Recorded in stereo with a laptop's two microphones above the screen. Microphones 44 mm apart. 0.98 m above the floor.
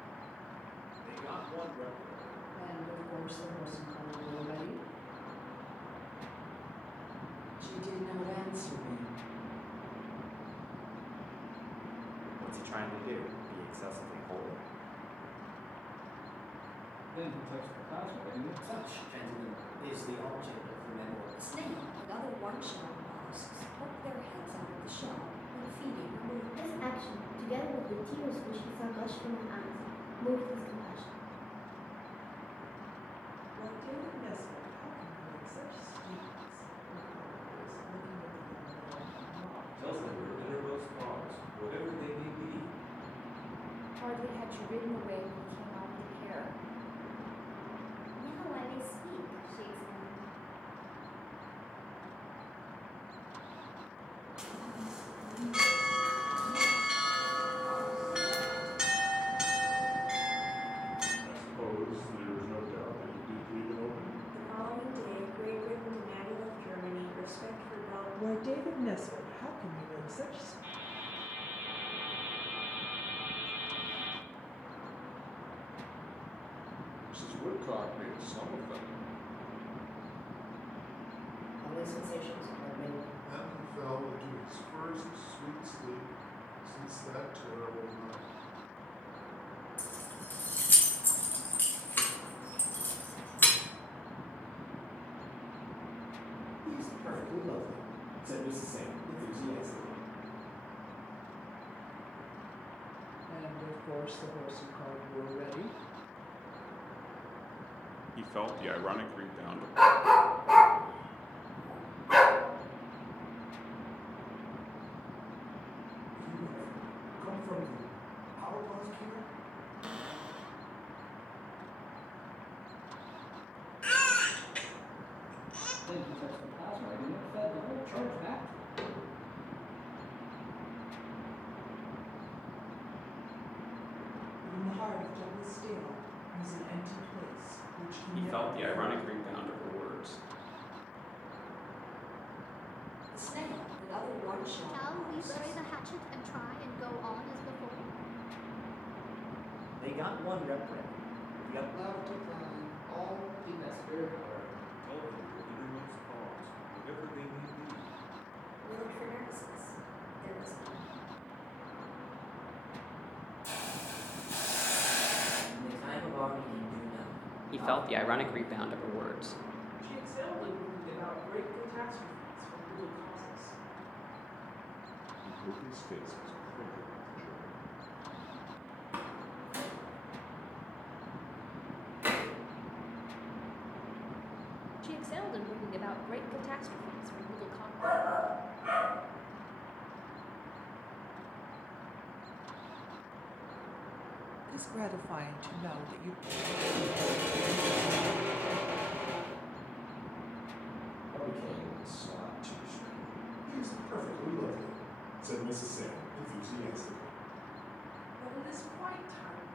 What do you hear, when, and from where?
1.0 s a man speaking: 45° right (ahead or behind), 1.5 m
2.6 s a woman speaking: 50° left (ahead or behind), 2.5 m
7.6 s a woman speaking: 45° right (ahead or behind), 2 m
12.4 s a man speaking: 55° right (ahead or behind), 0.9 m
17.1 s a man speaking: 80° right, 4 m
18.6 s a man speaking: 55° right (ahead or behind), 1.9 m
21.4 s a woman speaking: 35° right (ahead or behind), 1.8 m
26.6 s a woman speaking: 30° left (ahead or behind), 1.8 m
33.5 s a woman speaking: 60° right (ahead or behind), 3 m
39.8 s a man speaking: 70° right (ahead or behind), 3 m
44.0 s a woman speaking: 45° right (ahead or behind), 1.2 m
48.2 s a woman speaking: 45° left (ahead or behind), 1.5 m
54.4 s a chime: 15° right (ahead or behind), 1.1 m
61.2 s a man speaking: 35° right (ahead or behind), 1.5 m
64.3 s a woman speaking: 55° right (ahead or behind), 3 m
68.2 s a woman speaking: 10° left (ahead or behind), 0.9 m
70.6 s a buzzer: 70° right (ahead or behind), 3.5 m
77.1 s a man speaking: 25° right (ahead or behind), 1.5 m
81.6 s a man speaking: 50° left (ahead or behind), 1.8 m
83.2 s a man speaking: 25° right (ahead or behind), 2 m
89.8 s keys jangling: 45° left (ahead or behind), 1.1 m
96.7 s a man speaking: 45° right (ahead or behind), 2.5 m
103.3 s a woman speaking: 30° left (ahead or behind), 0.7 m
108.2 s a man speaking: 10° right (ahead or behind), 0.5 m
109.8 s a dog barking: centre (ahead or behind), 1.0 m
116.2 s a man speaking: 60° right (ahead or behind), 3 m
119.8 s a cupboard door: 20° right (ahead or behind), 0.6 m
123.8 s a baby crying: 25° left (ahead or behind), 1.5 m
125.8 s a man speaking: 80° right, 4 m
128.8 s a cupboard door: centre (ahead or behind), 2.0 m
134.4 s a woman speaking: 55° right (ahead or behind), 1.4 m
138.2 s a man speaking: 5° right (ahead or behind), 1.2 m
143.1 s a woman speaking: 65° right (ahead or behind), 4 m
144.7 s a woman speaking: 20° left (ahead or behind), 0.6 m
149.8 s a man speaking: 60° right (ahead or behind), 1.1 m
151.7 s a woman speaking: centre (ahead or behind), 1.4 m
153.3 s a man speaking: 80° right, 3.5 m
154.8 s a man speaking: 50° left (ahead or behind), 1.6 m
158.6 s a woman speaking: 65° right (ahead or behind), 4 m
163.4 s a hiss: 65° left (ahead or behind), 1.3 m
165.5 s a man speaking: 25° right (ahead or behind), 1.7 m
167.5 s a man speaking: 20° left (ahead or behind), 0.7 m
169.8 s a woman speaking: 75° right (ahead or behind), 3.5 m
175.2 s a man speaking: 30° left (ahead or behind), 0.6 m
178.9 s a door slam: 50° right (ahead or behind), 1.1 m
184.8 s a woman speaking: 15° left (ahead or behind), 0.8 m
187.8 s a shout: 45° right (ahead or behind), 2.5 m
194.5 s a woman speaking: 40° right (ahead or behind), 0.6 m
196.2 s dishes clattering: 60° right (ahead or behind), 2.5 m
201.1 s a man speaking: 10° left (ahead or behind), 1.0 m
203.5 s a man speaking: 70° right (ahead or behind), 3 m
208.2 s a woman speaking: 70° right (ahead or behind), 2.5 m